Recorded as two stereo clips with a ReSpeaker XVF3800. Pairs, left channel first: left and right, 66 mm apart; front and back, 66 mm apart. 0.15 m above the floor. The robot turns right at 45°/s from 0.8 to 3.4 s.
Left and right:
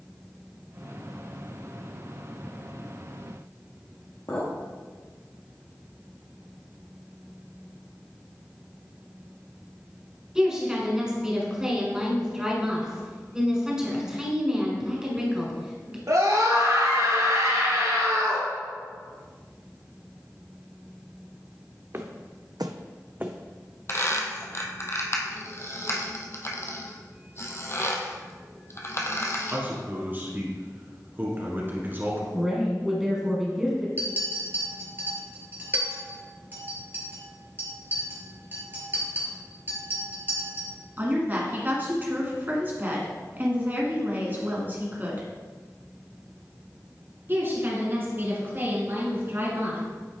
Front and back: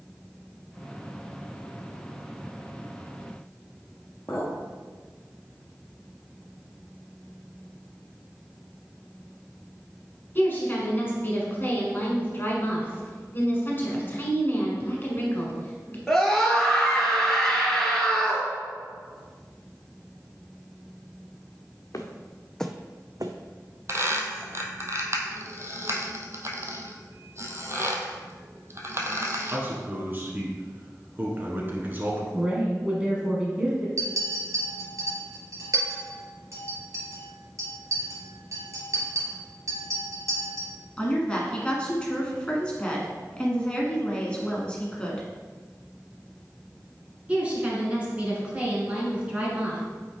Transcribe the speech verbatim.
Here she found a nest made of clay and lined with dry moss. In the center, a tiny man, black and wrinkled. Who... I suppose he hoped I would think his ultimate reign would therefore be gifted. Under that, he got some turf for his bed, and there he lay as well as he could. Here she found a nest made of clay and lined with dry moss.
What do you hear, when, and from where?
4.3 s a clink: 65° left, 1.6 m
10.3 s a woman speaking: 20° right, 1.7 m
16.1 s a scream: 85° right, 2.5 m
21.9 s footsteps: 40° right, 1.1 m; by 23.4 s 160° right, 0.9 m
23.9 s a squeak: 135° left, 0.8 m
29.5 s a man speaking: 130° right, 1.5 m
32.3 s a woman speaking: 160° right, 1.4 m
34.0 s a clink: 150° right, 2 m
41.0 s a woman speaking: 60° right, 1.5 m
47.3 s a woman speaking: 120° right, 2.0 m